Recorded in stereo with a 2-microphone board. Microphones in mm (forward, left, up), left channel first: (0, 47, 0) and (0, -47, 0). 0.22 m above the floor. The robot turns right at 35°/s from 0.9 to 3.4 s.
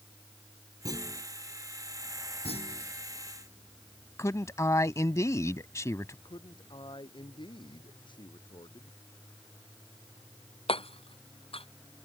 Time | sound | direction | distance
0.8 | a clunk | 40° right (ahead or behind) | ?
2.5 | a clunk | 80° left | ?
4.2 | a man speaking | 30° left (ahead or behind) | ?
6.2 | a man speaking | 55° left (ahead or behind) | ?
10.7 | hammering | 70° left (ahead or behind) | ?